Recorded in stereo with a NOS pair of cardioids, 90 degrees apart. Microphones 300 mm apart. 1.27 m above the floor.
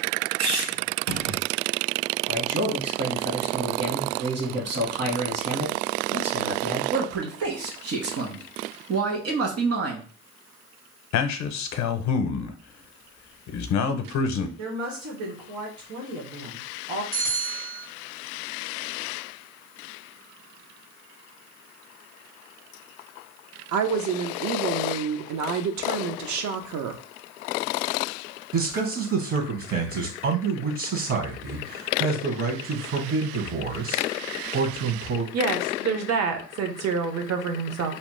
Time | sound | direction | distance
0.4 | a squeak | 60° right | 2.0 m
2.3 | a man speaking | 60° right | 1.5 m
6.9 | a man speaking | 50° right | 1.3 m
11.1 | a man speaking | 65° left | 0.6 m
14.6 | a woman speaking | 60° right | 1.7 m
17.1 | a bell | 60° right | 1.8 m
23.7 | a woman speaking | 70° right | 0.7 m
28.5 | a man speaking | 50° right | 1.2 m
35.3 | a woman speaking | 55° right | 0.7 m